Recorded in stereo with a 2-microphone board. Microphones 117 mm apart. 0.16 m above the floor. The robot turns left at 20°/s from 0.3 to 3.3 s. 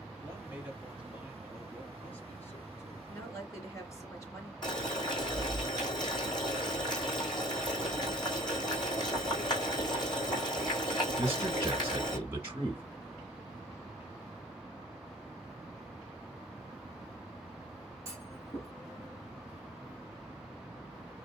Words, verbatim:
not made up one's mind about what must be sold to. Not likely to have so much money. Mister Jess had told the truth.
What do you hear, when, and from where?
0.2 s a man speaking: 160° right, 2.5 m; by 3.0 s 150° left, 2.5 m
3.1 s a woman speaking: 25° left (ahead or behind), 2.5 m
4.6 s boiling: 40° left (ahead or behind), 2.5 m
11.2 s a man speaking: 20° right (ahead or behind), 1.3 m
18.1 s a clunk: 55° left (ahead or behind), 4 m